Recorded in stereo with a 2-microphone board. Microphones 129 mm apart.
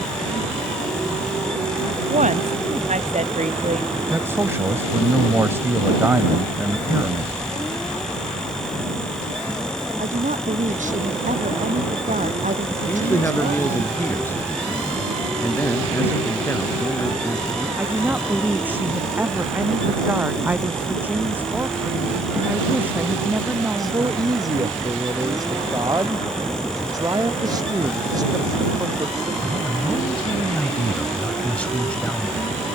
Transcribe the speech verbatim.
Once, I said briefly, that socialists would no more steal a diamond than the pyramid. I do not believe she had ever any regard other than we usually have her meals in here. And then, as it is down, I do not believe she had ever any regard either for James or for me, and I wish I had never known. So easy a thing it is with God to dry up the stream, especially from the I always had an idea of knocking Scrooge down there.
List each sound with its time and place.
2.1 s a woman speaking: 65° right (ahead or behind); by 4.0 s 60° right (ahead or behind)
4.1 s a man speaking: 20° right (ahead or behind)
10.0 s a woman speaking: 75° right (ahead or behind)
12.8 s a man speaking: 20° left (ahead or behind)
17.8 s a woman speaking: 15° right (ahead or behind)
23.8 s a man speaking: 30° right (ahead or behind)
29.4 s a man speaking: 10° left (ahead or behind)